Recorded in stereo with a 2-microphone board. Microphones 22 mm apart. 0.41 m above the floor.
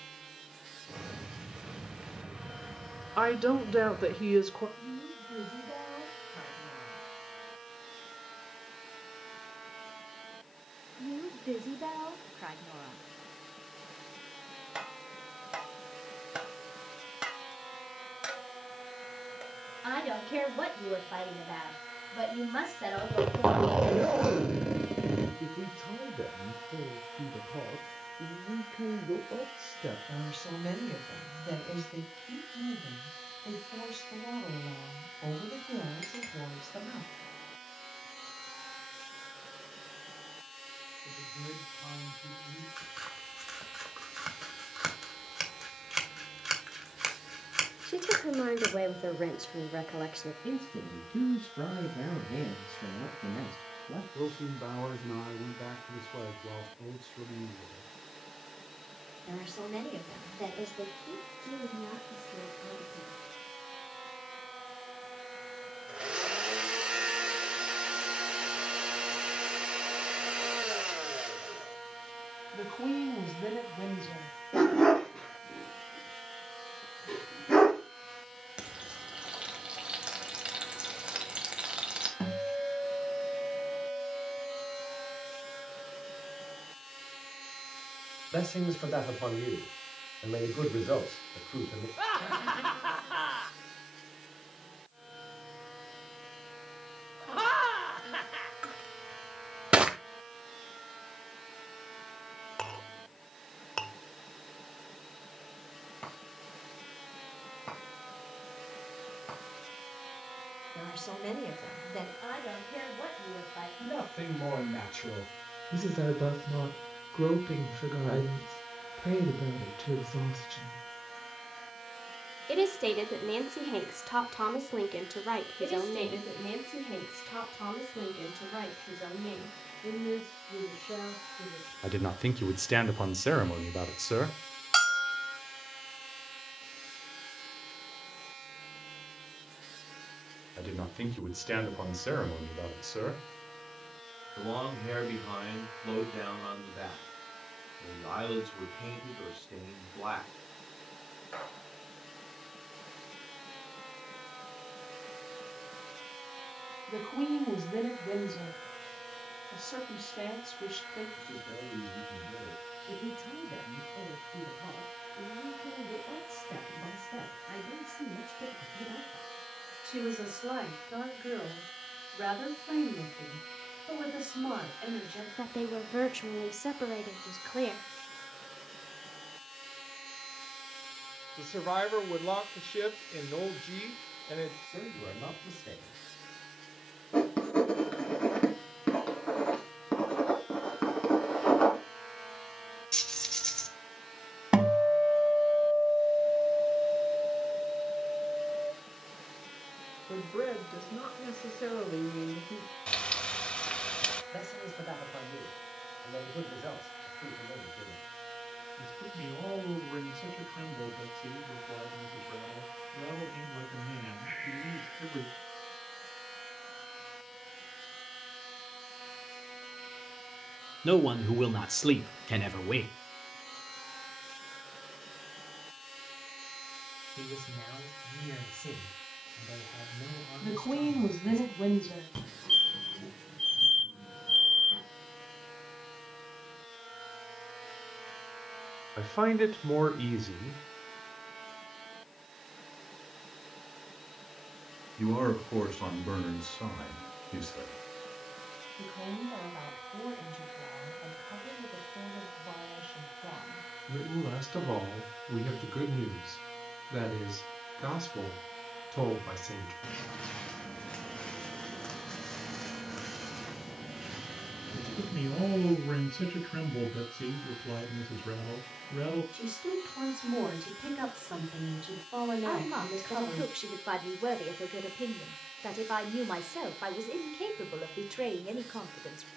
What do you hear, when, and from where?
0.9 s an explosion: 45° right (ahead or behind), 1.9 m
3.2 s a woman speaking: 30° right (ahead or behind), 0.9 m
4.8 s a woman speaking: 15° left (ahead or behind), 5.5 m
11.0 s a woman speaking: 30° right (ahead or behind), 0.8 m
14.8 s tapping: 45° right (ahead or behind), 1.2 m
19.8 s a woman speaking: 20° right (ahead or behind), 4 m
23.0 s a zipper: 40° right (ahead or behind), 0.9 m
25.4 s a man speaking: 40° right (ahead or behind), 1.1 m
30.1 s a woman speaking: 5° left (ahead or behind), 2.5 m
36.0 s a clink: 5° left (ahead or behind), 2.5 m
41.0 s a man speaking: centre (ahead or behind), 3.5 m
42.8 s scissors: 15° right (ahead or behind), 1.9 m
47.9 s a woman speaking: 30° right (ahead or behind), 0.9 m
50.4 s a man speaking: 65° left (ahead or behind), 3 m
54.1 s a man speaking: 25° left (ahead or behind), 1.1 m
59.3 s a woman speaking: 15° right (ahead or behind), 7 m
61.4 s a woman speaking: 10° right (ahead or behind), 3.5 m
65.9 s a blender: 55° right (ahead or behind), 2.0 m
72.5 s a woman speaking: 65° left (ahead or behind), 2.5 m
74.5 s a dog barking: 40° left (ahead or behind), 4.5 m
78.6 s frying: 55° right (ahead or behind), 1.7 m
82.2 s a guitar: 90° left, 1.3 m
88.3 s a man speaking: 45° left (ahead or behind), 2 m
92.0 s laughter: 5° left (ahead or behind), 1.2 m
98.6 s crushing: 65° right (ahead or behind), 1.1 m
102.6 s a clink: 30° left (ahead or behind), 0.7 m
106.0 s a chime: 70° left (ahead or behind), 3.5 m
110.8 s a woman speaking: 30° left (ahead or behind), 1.7 m
112.2 s a woman speaking: 70° left (ahead or behind), 2.5 m
113.8 s a man speaking: 35° left (ahead or behind), 5.5 m
115.7 s a woman speaking: 5° right (ahead or behind), 1.4 m
122.5 s a woman speaking: 10° right (ahead or behind), 1.3 m
125.6 s a woman speaking: 5° left (ahead or behind), 5 m
129.8 s a woman speaking: 20° left (ahead or behind), 1.9 m
131.8 s a man speaking: 10° left (ahead or behind), 0.8 m
134.7 s a bell: 15° left (ahead or behind), 1.0 m
140.6 s a man speaking: centre (ahead or behind), 1.7 m
144.4 s a man speaking: 10° right (ahead or behind), 4 m
151.3 s a gunshot: 80° left, 2.5 m
156.9 s a woman speaking: 15° left (ahead or behind), 6.5 m
161.2 s a man speaking: 50° left (ahead or behind), 3.5 m
162.9 s a man speaking: 15° left (ahead or behind), 6 m
169.8 s a woman speaking: 65° right (ahead or behind), 3 m
175.4 s a woman speaking: 15° left (ahead or behind), 0.8 m
181.4 s a woman speaking: 40° left (ahead or behind), 1.0 m
184.6 s a man speaking: 10° right (ahead or behind), 7 m
187.1 s writing: 65° left (ahead or behind), 2.5 m
192.9 s keys jangling: 30° left (ahead or behind), 1.0 m
194.5 s a guitar: 45° right (ahead or behind), 1.0 m
200.1 s a woman speaking: 60° left (ahead or behind), 1.6 m
202.9 s frying: 65° left (ahead or behind), 0.6 m
204.3 s a man speaking: 15° right (ahead or behind), 2.5 m
208.8 s a man speaking: 20° right (ahead or behind), 4.5 m
214.2 s breathing: 10° left (ahead or behind), 3.5 m
220.8 s a man speaking: 15° left (ahead or behind), 0.8 m
227.2 s a man speaking: 60° left (ahead or behind), 1.8 m
230.4 s a woman speaking: 65° left (ahead or behind), 3 m
232.2 s a fire alarm: 35° left (ahead or behind), 2.5 m
239.0 s a man speaking: centre (ahead or behind), 0.9 m
245.0 s a man speaking: 35° left (ahead or behind), 1.6 m
248.8 s a woman speaking: 60° right (ahead or behind), 2.5 m
253.9 s a man speaking: 20° right (ahead or behind), 4 m
259.8 s footsteps: 80° left, 2 m; by 265.7 s 35° right (ahead or behind), 3 m
264.7 s a man speaking: 35° left (ahead or behind), 6.5 m
269.3 s a woman speaking: 65° right (ahead or behind), 3 m
272.4 s a woman speaking: 35° right (ahead or behind), 1.3 m